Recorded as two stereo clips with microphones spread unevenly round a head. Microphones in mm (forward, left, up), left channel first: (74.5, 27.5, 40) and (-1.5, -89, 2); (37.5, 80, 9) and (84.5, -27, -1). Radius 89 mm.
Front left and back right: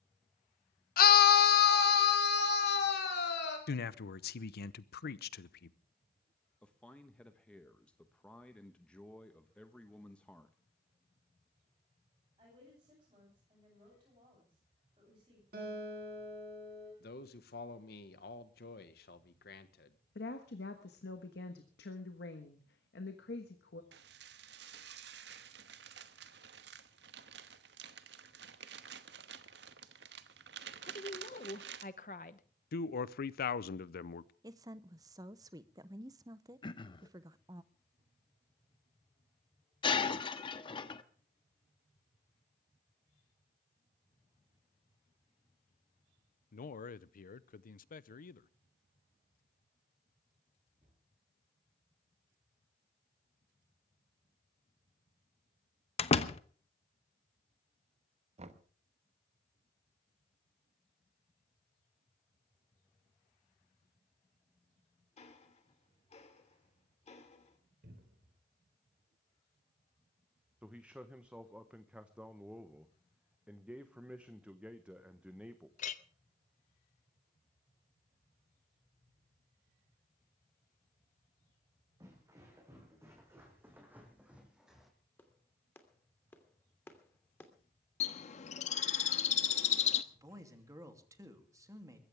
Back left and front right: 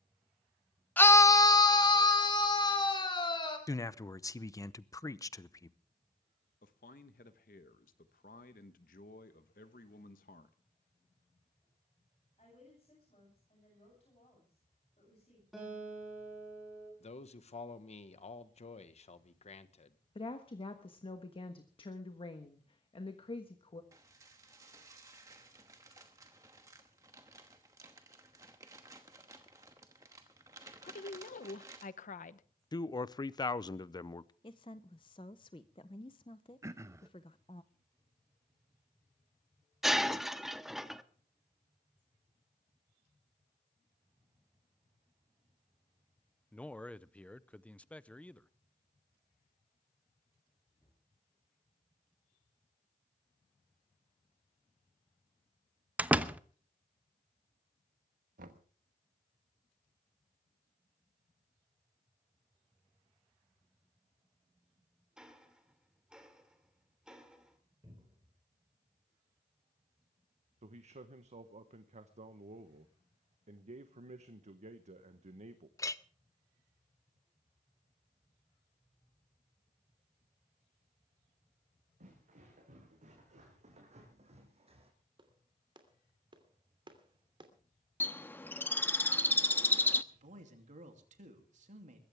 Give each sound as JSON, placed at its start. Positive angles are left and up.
{"t": 1.0, "sound": "a scream", "azimuth_deg": 35, "distance_m": 0.8}
{"t": 3.7, "sound": "a man speaking", "azimuth_deg": 50, "distance_m": 0.8}
{"t": 6.6, "sound": "a man speaking", "azimuth_deg": 140, "distance_m": 1.0}
{"t": 12.4, "sound": "a woman speaking", "azimuth_deg": 175, "distance_m": 9.0}
{"t": 15.5, "sound": "a guitar", "azimuth_deg": -155, "distance_m": 10.0}
{"t": 17.0, "sound": "a man speaking", "azimuth_deg": 90, "distance_m": 1.4}
{"t": 20.1, "sound": "a woman speaking", "azimuth_deg": 70, "distance_m": 1.3}
{"t": 23.9, "sound": "dishes clattering", "azimuth_deg": -140, "distance_m": 0.9}
{"t": 30.8, "sound": "a woman speaking", "azimuth_deg": 105, "distance_m": 0.9}
{"t": 32.7, "sound": "a man speaking", "azimuth_deg": 60, "distance_m": 0.7}
{"t": 34.4, "sound": "a woman speaking", "azimuth_deg": 175, "distance_m": 0.7}
{"t": 36.6, "sound": "throat clearing", "azimuth_deg": 0, "distance_m": 0.8}
{"t": 39.8, "sound": "breaking glass", "azimuth_deg": 25, "distance_m": 0.9}
{"t": 46.5, "sound": "a man speaking", "azimuth_deg": 35, "distance_m": 0.7}
{"t": 50.8, "sound": "a cupboard door", "azimuth_deg": -175, "distance_m": 10.0}
{"t": 56.0, "sound": "a door slam", "azimuth_deg": 15, "distance_m": 1.0}
{"t": 58.4, "sound": "knocking", "azimuth_deg": -80, "distance_m": 1.3}
{"t": 65.2, "sound": "ticking", "azimuth_deg": 20, "distance_m": 2.5}
{"t": 67.8, "sound": "a cupboard door", "azimuth_deg": -135, "distance_m": 4.5}
{"t": 70.6, "sound": "a man speaking", "azimuth_deg": -45, "distance_m": 1.1}
{"t": 75.8, "sound": "a clink", "azimuth_deg": 55, "distance_m": 0.7}
{"t": 82.0, "sound": "footsteps", "azimuth_deg": -55, "distance_m": 7.0}
{"t": 85.2, "sound": "a clap", "azimuth_deg": -20, "distance_m": 3.0}
{"t": 88.0, "sound": "a bird", "azimuth_deg": 45, "distance_m": 1.0}
{"t": 90.1, "sound": "a man speaking", "azimuth_deg": -60, "distance_m": 3.0}